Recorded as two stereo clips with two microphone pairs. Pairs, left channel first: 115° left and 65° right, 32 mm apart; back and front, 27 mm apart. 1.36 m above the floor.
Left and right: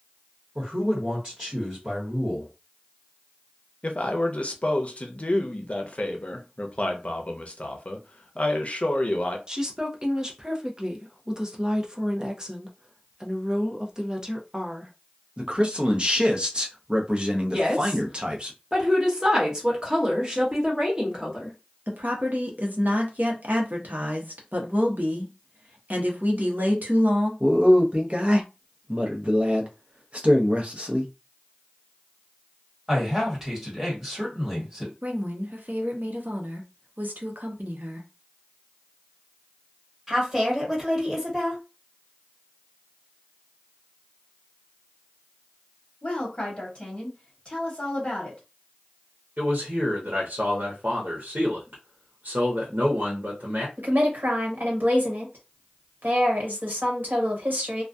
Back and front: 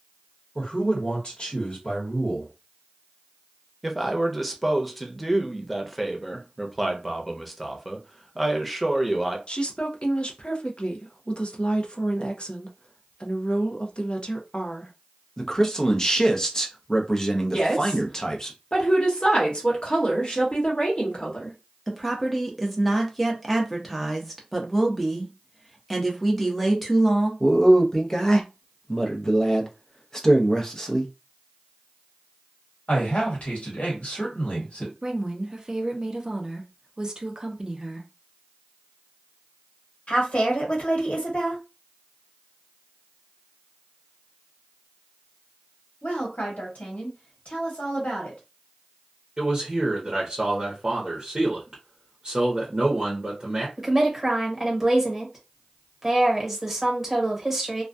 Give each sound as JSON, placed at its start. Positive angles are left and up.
{"t": 0.6, "sound": "a man speaking", "azimuth_deg": -130, "distance_m": 1.2}
{"t": 3.8, "sound": "a man speaking", "azimuth_deg": 105, "distance_m": 0.6}
{"t": 9.5, "sound": "a woman speaking", "azimuth_deg": -135, "distance_m": 0.6}
{"t": 15.4, "sound": "a man speaking", "azimuth_deg": -120, "distance_m": 0.6}
{"t": 17.5, "sound": "a woman speaking", "azimuth_deg": -135, "distance_m": 1.2}
{"t": 21.9, "sound": "a woman speaking", "azimuth_deg": -95, "distance_m": 0.8}
{"t": 27.4, "sound": "a man speaking", "azimuth_deg": -115, "distance_m": 0.7}
{"t": 32.9, "sound": "a man speaking", "azimuth_deg": -145, "distance_m": 1.5}
{"t": 35.0, "sound": "a woman speaking", "azimuth_deg": -65, "distance_m": 0.5}
{"t": 40.1, "sound": "a woman speaking", "azimuth_deg": -145, "distance_m": 1.4}
{"t": 46.0, "sound": "a woman speaking", "azimuth_deg": 175, "distance_m": 1.1}
{"t": 49.4, "sound": "a man speaking", "azimuth_deg": -60, "distance_m": 0.8}
{"t": 53.8, "sound": "a woman speaking", "azimuth_deg": -80, "distance_m": 1.3}